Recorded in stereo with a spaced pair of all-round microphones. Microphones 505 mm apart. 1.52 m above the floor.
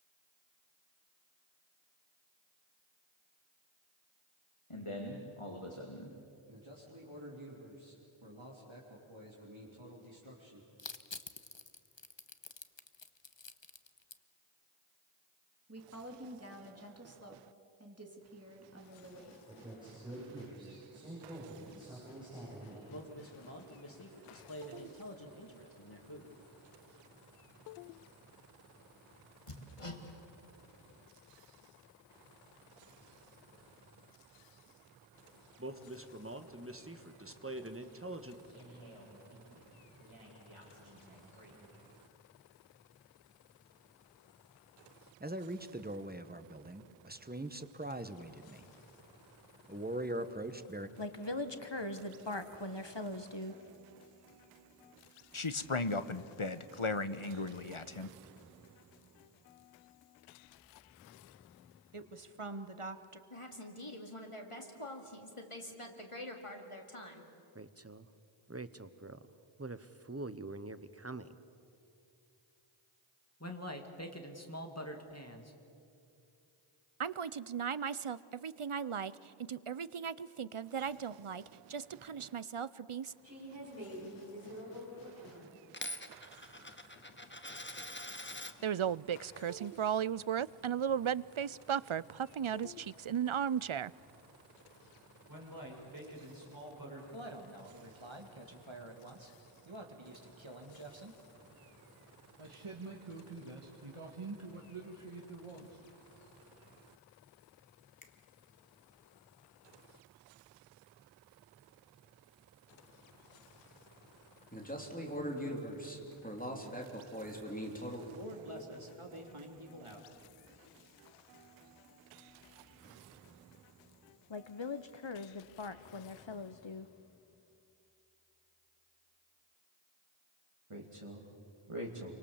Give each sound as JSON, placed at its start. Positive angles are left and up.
{"t": 4.7, "sound": "a man speaking", "side_deg": 80, "distance_m": 2.5}
{"t": 6.5, "sound": "a man speaking", "side_deg": -65, "distance_m": 3.5}
{"t": 10.8, "sound": "crushing", "side_deg": 60, "distance_m": 0.8}
{"t": 15.7, "sound": "a woman speaking", "side_deg": -30, "distance_m": 2.5}
{"t": 19.5, "sound": "a man speaking", "side_deg": -10, "distance_m": 7.5}
{"t": 22.9, "sound": "a man speaking", "side_deg": 45, "distance_m": 2.0}
{"t": 29.5, "sound": "hammering", "side_deg": 85, "distance_m": 2.0}
{"t": 35.6, "sound": "a man speaking", "side_deg": -25, "distance_m": 1.4}
{"t": 38.5, "sound": "a man speaking", "side_deg": -70, "distance_m": 5.0}
{"t": 45.2, "sound": "a man speaking", "side_deg": -20, "distance_m": 1.1}
{"t": 51.0, "sound": "a woman speaking", "side_deg": 55, "distance_m": 1.3}
{"t": 55.3, "sound": "a man speaking", "side_deg": 75, "distance_m": 1.0}
{"t": 61.9, "sound": "a woman speaking", "side_deg": -85, "distance_m": 1.3}
{"t": 63.3, "sound": "a woman speaking", "side_deg": 85, "distance_m": 3.0}
{"t": 67.5, "sound": "a woman speaking", "side_deg": -30, "distance_m": 0.9}
{"t": 73.4, "sound": "a man speaking", "side_deg": 30, "distance_m": 2.5}
{"t": 77.0, "sound": "a woman speaking", "side_deg": -80, "distance_m": 0.7}
{"t": 83.2, "sound": "a woman speaking", "side_deg": -30, "distance_m": 6.0}
{"t": 85.7, "sound": "a dropped coin", "side_deg": 20, "distance_m": 1.0}
{"t": 88.6, "sound": "a woman speaking", "side_deg": -70, "distance_m": 0.5}
{"t": 95.3, "sound": "a man speaking", "side_deg": -40, "distance_m": 6.5}
{"t": 97.1, "sound": "a man speaking", "side_deg": -65, "distance_m": 2.5}
{"t": 102.4, "sound": "a man speaking", "side_deg": -80, "distance_m": 1.7}
{"t": 108.0, "sound": "a finger snap", "side_deg": 75, "distance_m": 1.5}
{"t": 114.5, "sound": "a man speaking", "side_deg": 15, "distance_m": 3.5}
{"t": 118.1, "sound": "a man speaking", "side_deg": -80, "distance_m": 3.0}
{"t": 124.3, "sound": "a woman speaking", "side_deg": 60, "distance_m": 0.7}
{"t": 130.7, "sound": "a woman speaking", "side_deg": -85, "distance_m": 2.5}